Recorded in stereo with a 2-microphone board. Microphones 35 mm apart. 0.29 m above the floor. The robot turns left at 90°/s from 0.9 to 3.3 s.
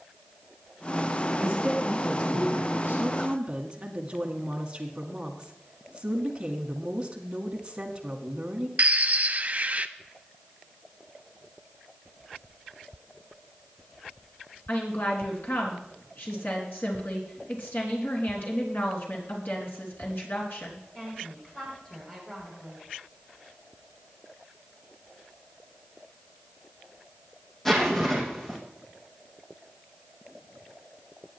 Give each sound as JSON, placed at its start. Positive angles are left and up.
{"t": 1.4, "sound": "a man speaking", "azimuth_deg": -125, "distance_m": 3.5}
{"t": 3.0, "sound": "a woman speaking", "side_deg": 0, "distance_m": 2.5}
{"t": 8.8, "sound": "a bird", "side_deg": -45, "distance_m": 0.6}
{"t": 14.7, "sound": "a woman speaking", "side_deg": 65, "distance_m": 3.0}
{"t": 20.9, "sound": "a woman speaking", "side_deg": 15, "distance_m": 6.5}
{"t": 27.6, "sound": "a zipper", "side_deg": 5, "distance_m": 3.0}